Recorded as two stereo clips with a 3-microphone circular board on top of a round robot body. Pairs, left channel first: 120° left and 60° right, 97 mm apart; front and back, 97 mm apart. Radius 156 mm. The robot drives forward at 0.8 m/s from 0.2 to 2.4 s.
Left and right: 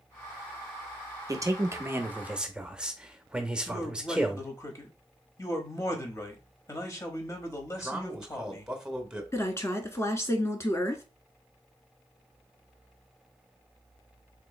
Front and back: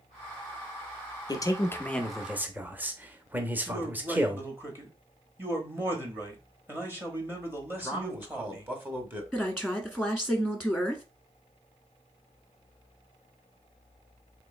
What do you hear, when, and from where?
1.3 s a man speaking: 25° right, 1.1 m; by 4.5 s 130° right, 0.9 m
3.7 s a man speaking: 130° left, 1.1 m
7.8 s a man speaking: 135° right, 1.5 m
9.3 s a woman speaking: 100° left, 1.2 m